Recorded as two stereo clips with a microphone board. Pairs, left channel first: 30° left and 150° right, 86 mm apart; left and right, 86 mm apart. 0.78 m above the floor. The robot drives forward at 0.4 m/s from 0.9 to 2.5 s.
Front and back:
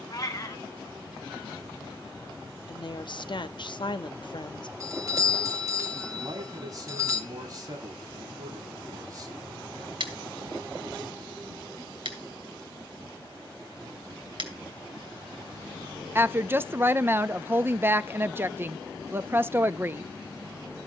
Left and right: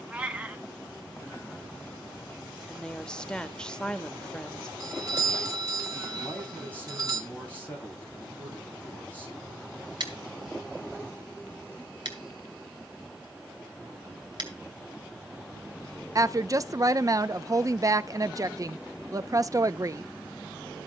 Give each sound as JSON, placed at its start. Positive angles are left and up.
{"t": 0.1, "sound": "a cat meowing", "azimuth_deg": -15, "distance_m": 1.4}
{"t": 2.7, "sound": "a woman speaking", "azimuth_deg": 10, "distance_m": 0.9}
{"t": 4.8, "sound": "a doorbell", "azimuth_deg": -115, "distance_m": 1.8}
{"t": 6.2, "sound": "a man speaking", "azimuth_deg": 160, "distance_m": 7.0}
{"t": 10.0, "sound": "scissors", "azimuth_deg": -130, "distance_m": 3.0}
{"t": 16.1, "sound": "a woman speaking", "azimuth_deg": -100, "distance_m": 0.6}